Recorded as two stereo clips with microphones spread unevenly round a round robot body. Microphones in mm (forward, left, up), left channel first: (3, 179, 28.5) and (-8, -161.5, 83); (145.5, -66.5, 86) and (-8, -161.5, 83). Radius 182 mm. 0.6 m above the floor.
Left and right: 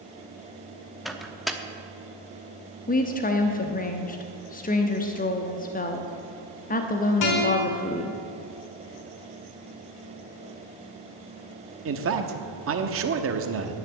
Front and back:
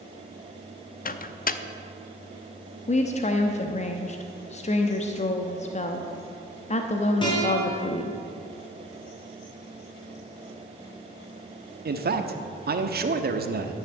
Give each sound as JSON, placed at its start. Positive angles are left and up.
{"t": 1.1, "sound": "a microwave", "azimuth_deg": 5, "distance_m": 0.8}
{"t": 2.9, "sound": "a woman speaking", "azimuth_deg": 55, "distance_m": 1.0}
{"t": 7.2, "sound": "a guitar", "azimuth_deg": 100, "distance_m": 2.5}
{"t": 11.8, "sound": "a man speaking", "azimuth_deg": -145, "distance_m": 1.2}